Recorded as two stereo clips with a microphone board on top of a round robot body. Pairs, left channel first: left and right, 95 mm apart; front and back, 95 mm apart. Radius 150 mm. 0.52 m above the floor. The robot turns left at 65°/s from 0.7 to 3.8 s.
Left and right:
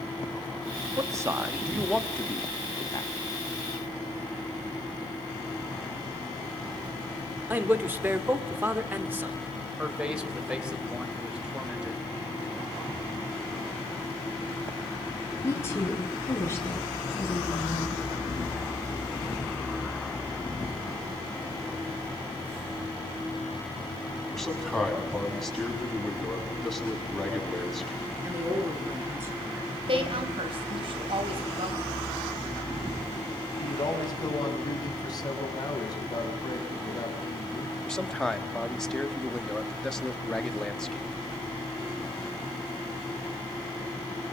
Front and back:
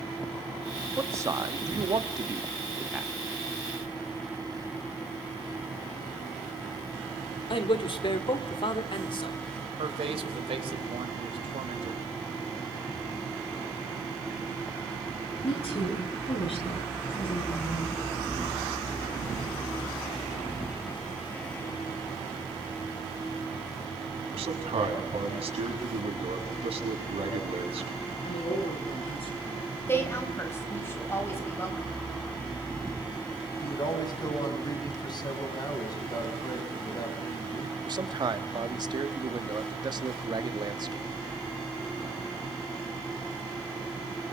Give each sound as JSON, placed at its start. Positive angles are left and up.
{"t": 1.0, "sound": "a man speaking", "azimuth_deg": -120, "distance_m": 1.7}
{"t": 7.5, "sound": "a man speaking", "azimuth_deg": -20, "distance_m": 2.0}
{"t": 9.8, "sound": "a man speaking", "azimuth_deg": -170, "distance_m": 3.0}
{"t": 15.4, "sound": "a woman speaking", "azimuth_deg": 25, "distance_m": 8.5}
{"t": 24.3, "sound": "a man speaking", "azimuth_deg": 175, "distance_m": 6.0}
{"t": 28.2, "sound": "a woman speaking", "azimuth_deg": -25, "distance_m": 9.5}
{"t": 29.9, "sound": "a woman speaking", "azimuth_deg": -65, "distance_m": 4.0}
{"t": 33.6, "sound": "a man speaking", "azimuth_deg": 45, "distance_m": 5.5}
{"t": 37.9, "sound": "a man speaking", "azimuth_deg": 170, "distance_m": 1.5}